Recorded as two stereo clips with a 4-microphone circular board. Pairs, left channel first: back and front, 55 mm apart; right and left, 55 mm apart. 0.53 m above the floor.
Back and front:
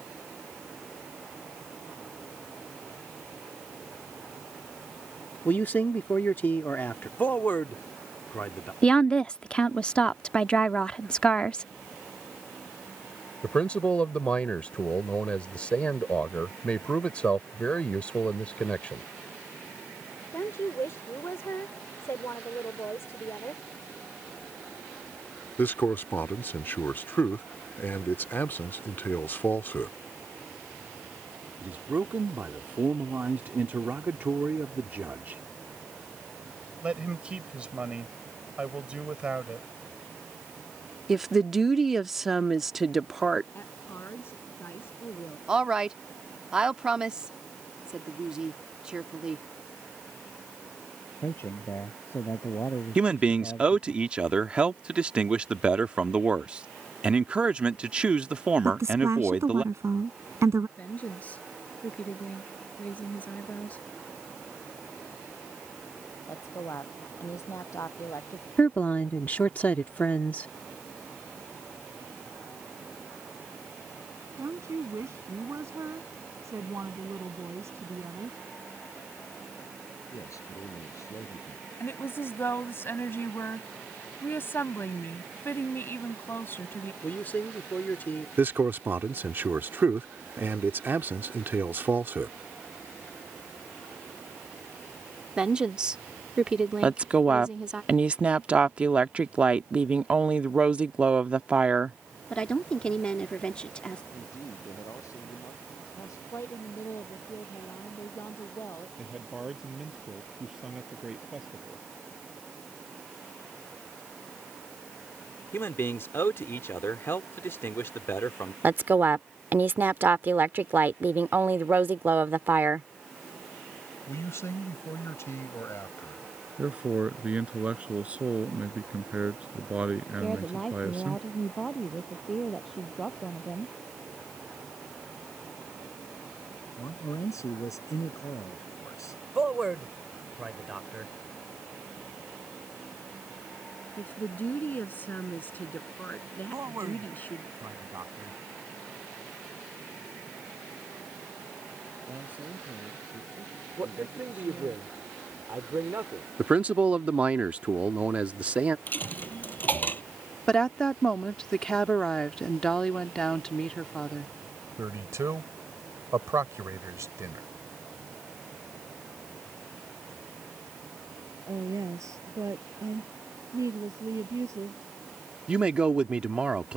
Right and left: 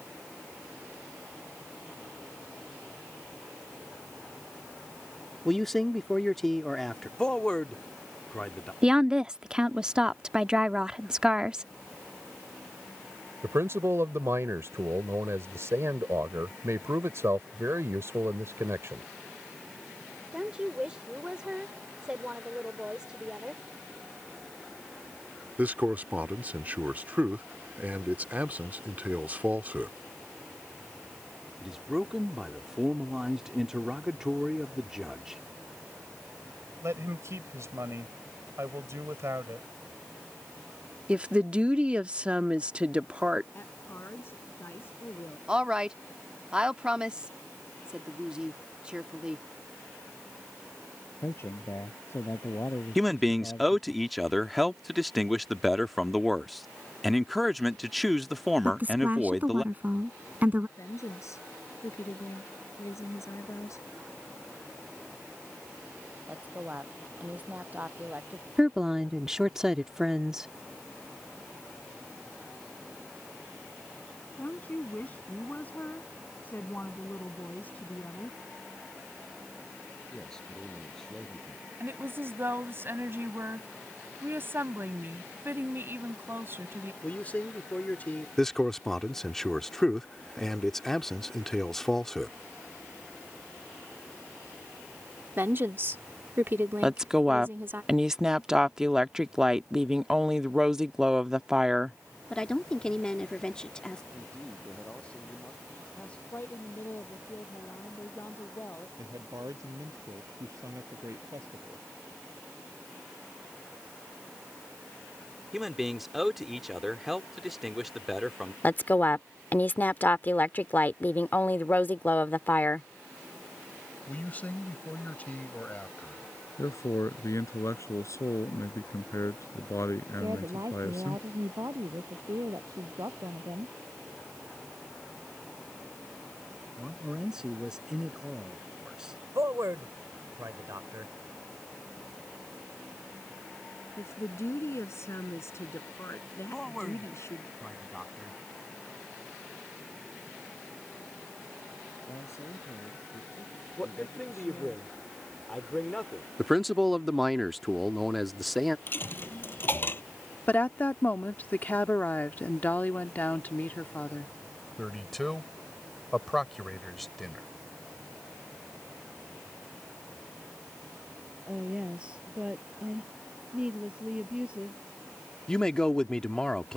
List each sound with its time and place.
5.5 s a man speaking: 175° right
7.2 s a man speaking: 150° right
8.8 s a woman speaking: 140° left
13.4 s a man speaking: 115° left
20.3 s a woman speaking: 160° left
25.6 s a man speaking: 140° left
31.6 s a man speaking: 15° left
36.8 s a man speaking: 65° left
41.1 s a woman speaking: 75° left
43.5 s a woman speaking: 135° right
45.5 s a woman speaking: 45° left
51.2 s a man speaking: 135° right
53.0 s a man speaking: straight ahead
58.6 s a woman speaking: 30° left
60.8 s a woman speaking: 120° right
66.3 s a woman speaking: 150° left
68.6 s a woman speaking: 160° left
74.4 s a woman speaking: 30° right
80.1 s a man speaking: 170° right
81.8 s a woman speaking: 135° left
87.0 s a man speaking: 140° right
88.4 s a man speaking: 10° right
95.4 s a woman speaking: 65° left
96.8 s a woman speaking: 25° left
102.3 s a woman speaking: 145° right
104.1 s a man speaking: 160° right
106.3 s a woman speaking: 140° right
109.0 s a man speaking: 80° left
115.5 s a man speaking: 175° left
118.6 s a woman speaking: 40° right
124.1 s a man speaking: 150° right
126.6 s a man speaking: 65° right
130.2 s a woman speaking: 90° left
136.8 s a man speaking: 165° left
139.3 s a man speaking: 80° left
144.0 s a woman speaking: 125° right
146.5 s a man speaking: 5° right
152.1 s a man speaking: 60° right
153.8 s a man speaking: 20° right
156.4 s a man speaking: straight ahead
158.9 s a dropped coin: 130° right
160.5 s a woman speaking: 115° right
164.8 s a man speaking: 5° right
171.5 s a woman speaking: 20° left
175.5 s a man speaking: 35° right